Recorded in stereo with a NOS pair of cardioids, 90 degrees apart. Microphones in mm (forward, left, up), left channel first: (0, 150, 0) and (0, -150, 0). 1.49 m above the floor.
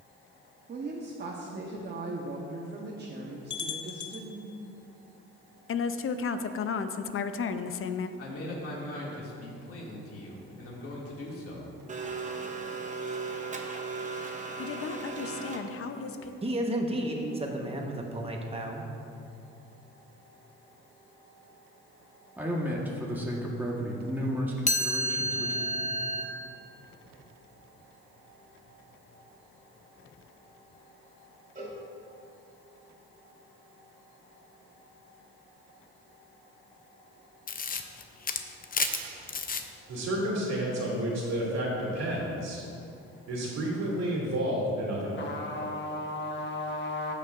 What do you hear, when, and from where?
0.7 s a woman speaking: 35° right, 1.0 m
3.5 s a bell: 40° left, 0.7 m
5.7 s a woman speaking: 50° left, 0.5 m
8.2 s a man speaking: 50° left, 2.5 m
11.9 s a blender: 25° right, 0.8 m
14.6 s a woman speaking: 50° left, 0.8 m
16.4 s a man speaking: 20° right, 1.2 m
22.4 s a man speaking: 5° right, 1.3 m
24.7 s a chime: 25° left, 1.0 m
31.6 s a cowbell: 30° right, 2 m
37.5 s a camera shutter: 30° left, 0.6 m
39.9 s a man speaking: 65° right, 2.5 m
45.2 s a trumpet: 40° left, 1.1 m